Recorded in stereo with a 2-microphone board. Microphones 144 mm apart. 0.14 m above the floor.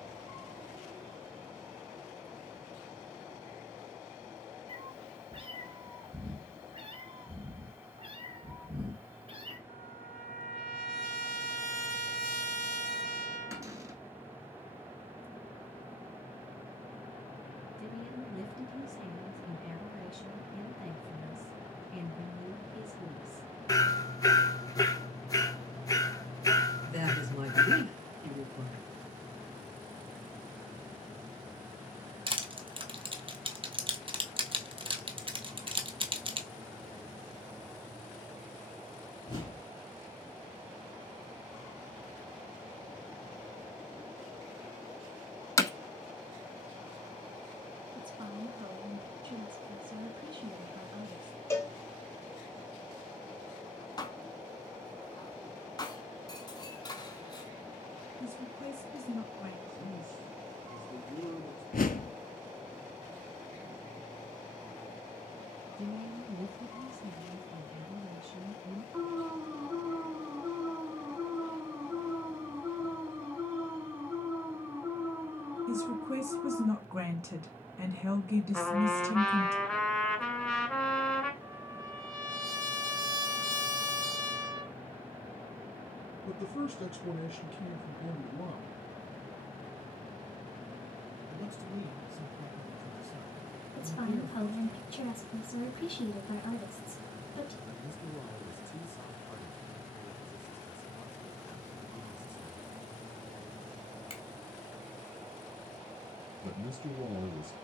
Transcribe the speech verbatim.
Gideon lifted his hands in adoration and thankfulness, and renewed his lease. That is my belief, he replied. His request is not right. Gideon lifted his hands in adoration and his request was not granted, and Helgi dismissed him contempt. But the first explanation came from Henry Lund. It looks to me like something like that. It's fine, poem, and picturesqueness are appreciated by artists, but Mister Lyle is too soft-hearted. But Mister Waller was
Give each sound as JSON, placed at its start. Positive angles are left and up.
{"t": 4.7, "sound": "a cat meowing", "side_deg": -40, "distance_m": 1.1}
{"t": 9.7, "sound": "a trumpet", "side_deg": 85, "distance_m": 2.0}
{"t": 13.5, "sound": "a cupboard door", "side_deg": -20, "distance_m": 1.2}
{"t": 17.8, "sound": "a woman speaking", "side_deg": -5, "distance_m": 1.4}
{"t": 23.7, "sound": "hammering", "side_deg": 25, "distance_m": 0.5}
{"t": 26.8, "sound": "a woman speaking", "side_deg": -65, "distance_m": 3.0}
{"t": 32.3, "sound": "crushing", "side_deg": -40, "distance_m": 0.8}
{"t": 39.2, "sound": "a whoosh", "side_deg": 35, "distance_m": 3.0}
{"t": 45.6, "sound": "hammering", "side_deg": 25, "distance_m": 0.6}
{"t": 48.0, "sound": "a woman speaking", "side_deg": -35, "distance_m": 1.3}
{"t": 51.5, "sound": "a cowbell", "side_deg": 20, "distance_m": 1.3}
{"t": 54.0, "sound": "dishes clattering", "side_deg": 30, "distance_m": 0.8}
{"t": 58.2, "sound": "a woman speaking", "side_deg": -20, "distance_m": 1.4}
{"t": 59.7, "sound": "a man speaking", "side_deg": 50, "distance_m": 2.5}
{"t": 61.7, "sound": "a whoosh", "side_deg": 75, "distance_m": 0.5}
{"t": 65.8, "sound": "a woman speaking", "side_deg": -40, "distance_m": 2.0}
{"t": 68.9, "sound": "an alarm", "side_deg": -15, "distance_m": 0.8}
{"t": 75.7, "sound": "a woman speaking", "side_deg": -20, "distance_m": 1.0}
{"t": 78.5, "sound": "a trumpet", "side_deg": 5, "distance_m": 1.2}
{"t": 81.4, "sound": "a trumpet", "side_deg": -30, "distance_m": 1.5}
{"t": 86.2, "sound": "a woman speaking", "side_deg": 45, "distance_m": 1.4}
{"t": 91.3, "sound": "a man speaking", "side_deg": -20, "distance_m": 1.2}
{"t": 93.8, "sound": "a woman speaking", "side_deg": 40, "distance_m": 2.0}
{"t": 97.7, "sound": "a man speaking", "side_deg": 15, "distance_m": 1.0}
{"t": 104.1, "sound": "a finger snap", "side_deg": 40, "distance_m": 1.1}
{"t": 106.4, "sound": "a man speaking", "side_deg": -35, "distance_m": 2.0}